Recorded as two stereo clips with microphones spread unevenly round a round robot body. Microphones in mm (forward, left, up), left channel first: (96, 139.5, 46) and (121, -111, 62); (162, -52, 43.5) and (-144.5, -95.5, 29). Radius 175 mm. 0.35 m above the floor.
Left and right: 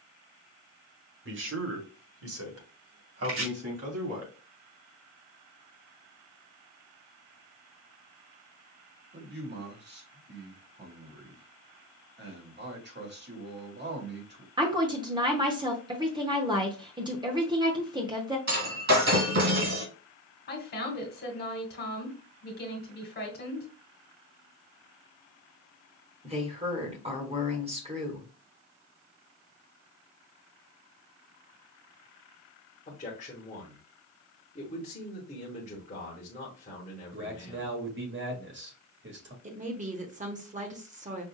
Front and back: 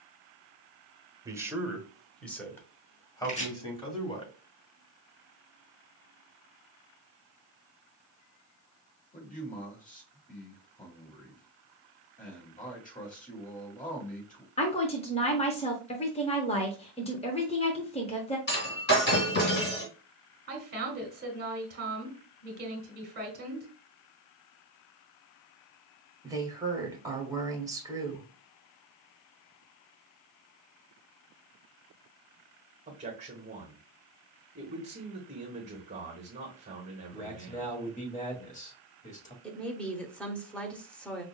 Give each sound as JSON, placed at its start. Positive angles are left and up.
{"t": 1.2, "sound": "a man speaking", "azimuth_deg": -100, "distance_m": 1.1}
{"t": 3.2, "sound": "chopping", "azimuth_deg": -60, "distance_m": 1.9}
{"t": 9.1, "sound": "a man speaking", "azimuth_deg": -50, "distance_m": 1.9}
{"t": 14.6, "sound": "a woman speaking", "azimuth_deg": -30, "distance_m": 0.8}
{"t": 18.5, "sound": "breaking glass", "azimuth_deg": -45, "distance_m": 2.5}
{"t": 20.5, "sound": "a woman speaking", "azimuth_deg": 135, "distance_m": 1.4}
{"t": 26.2, "sound": "a woman speaking", "azimuth_deg": -120, "distance_m": 1.3}
{"t": 32.9, "sound": "a man speaking", "azimuth_deg": 135, "distance_m": 1.0}
{"t": 37.1, "sound": "a man speaking", "azimuth_deg": -55, "distance_m": 1.7}
{"t": 39.4, "sound": "a woman speaking", "azimuth_deg": -80, "distance_m": 1.0}